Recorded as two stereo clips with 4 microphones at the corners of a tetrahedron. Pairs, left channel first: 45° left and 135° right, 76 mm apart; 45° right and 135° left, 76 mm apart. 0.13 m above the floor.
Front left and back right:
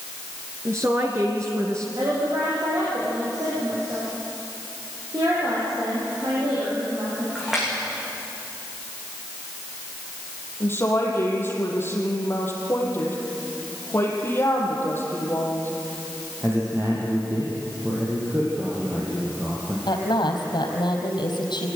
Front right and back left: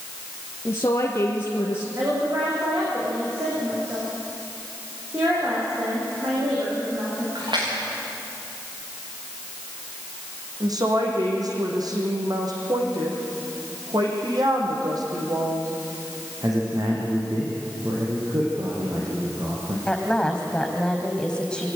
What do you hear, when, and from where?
0.7 s a woman speaking: 95° right, 2.5 m
2.0 s a woman speaking: 170° right, 7.5 m
7.3 s a splash: 140° left, 8.5 m
10.6 s a woman speaking: 105° left, 5 m
16.4 s a man speaking: 170° left, 4.5 m
19.9 s a woman speaking: 35° left, 4.5 m